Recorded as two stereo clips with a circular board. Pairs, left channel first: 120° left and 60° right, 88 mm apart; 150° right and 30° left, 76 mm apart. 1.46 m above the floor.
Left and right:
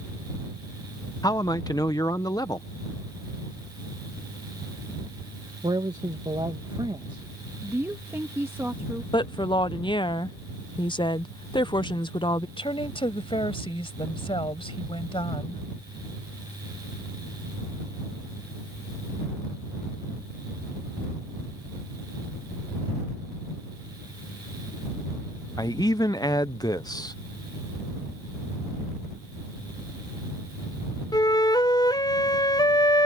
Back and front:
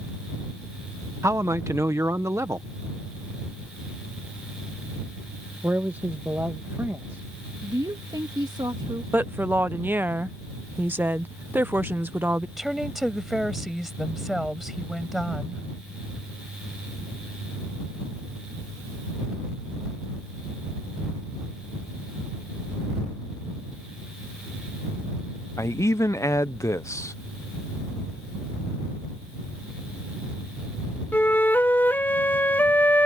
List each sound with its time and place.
1.2 s a man speaking: 80° left
5.6 s a man speaking: 35° right
7.6 s a woman speaking: 5° left
9.1 s a woman speaking: 95° left
12.6 s a woman speaking: 120° left
25.6 s a man speaking: 160° left
31.1 s a flute: 150° left